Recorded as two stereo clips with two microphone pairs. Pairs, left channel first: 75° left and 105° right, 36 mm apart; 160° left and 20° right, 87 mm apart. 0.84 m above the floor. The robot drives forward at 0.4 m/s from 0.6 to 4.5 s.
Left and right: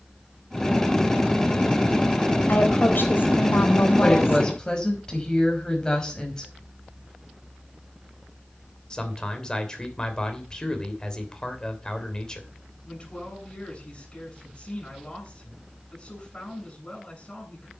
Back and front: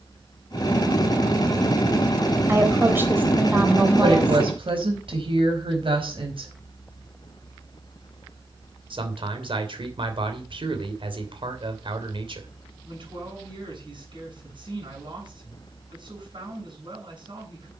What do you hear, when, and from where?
2.5 s a woman speaking: 45° left, 3.5 m; by 4.5 s 55° left, 3 m
4.0 s a woman speaking: straight ahead, 5 m
8.9 s a man speaking: straight ahead, 3 m
12.8 s a man speaking: 10° left, 7.5 m